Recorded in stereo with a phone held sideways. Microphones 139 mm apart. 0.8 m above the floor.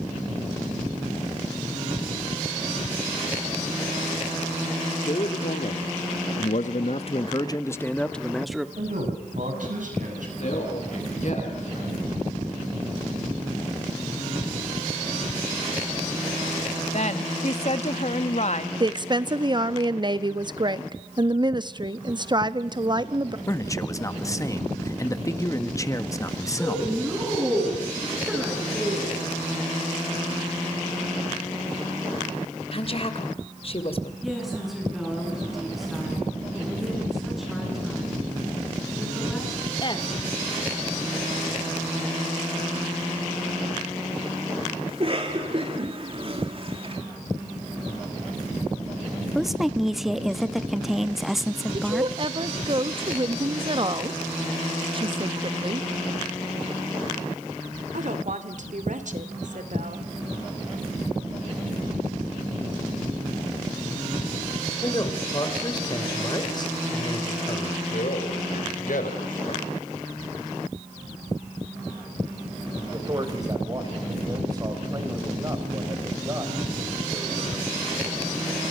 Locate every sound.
5.0 s a man speaking: 55° left (ahead or behind), 1.6 m; by 8.7 s 5° right (ahead or behind), 1.4 m
8.8 s a man speaking: 70° right (ahead or behind), 7 m
10.4 s a man speaking: 55° left (ahead or behind), 8.5 m
16.9 s a woman speaking: 55° left (ahead or behind), 1.1 m
18.8 s a woman speaking: 30° right (ahead or behind), 0.8 m
23.5 s a man speaking: 25° left (ahead or behind), 1.5 m
26.6 s a woman speaking: 15° right (ahead or behind), 10 m
32.7 s a woman speaking: 45° left (ahead or behind), 2.5 m
34.2 s a woman speaking: centre (ahead or behind), 9.5 m
39.8 s a woman speaking: 35° left (ahead or behind), 1.1 m
44.9 s a cough: 40° right (ahead or behind), 2.0 m
49.4 s a woman speaking: centre (ahead or behind), 0.9 m
51.7 s a woman speaking: 40° right (ahead or behind), 0.8 m
57.9 s a woman speaking: 60° right (ahead or behind), 2.5 m
64.8 s a man speaking: 30° left (ahead or behind), 3.5 m
67.9 s a man speaking: 75° left (ahead or behind), 3.5 m
72.9 s a man speaking: 30° right (ahead or behind), 3.5 m